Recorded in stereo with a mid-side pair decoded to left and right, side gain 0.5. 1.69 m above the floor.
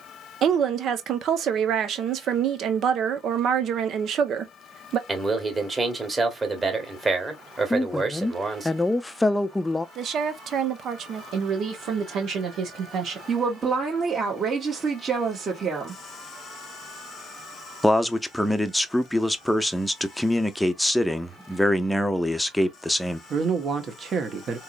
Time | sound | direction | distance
0.4 | a woman speaking | 60° right | 1.0 m
5.1 | a man speaking | 25° right | 2 m
7.7 | a woman speaking | 15° left | 0.6 m
9.9 | a woman speaking | 55° right | 1.0 m
11.3 | a woman speaking | 65° right | 1.4 m
13.3 | a woman speaking | 35° right | 1.8 m
17.8 | a man speaking | 5° left | 0.7 m
23.3 | a man speaking | 45° right | 1.4 m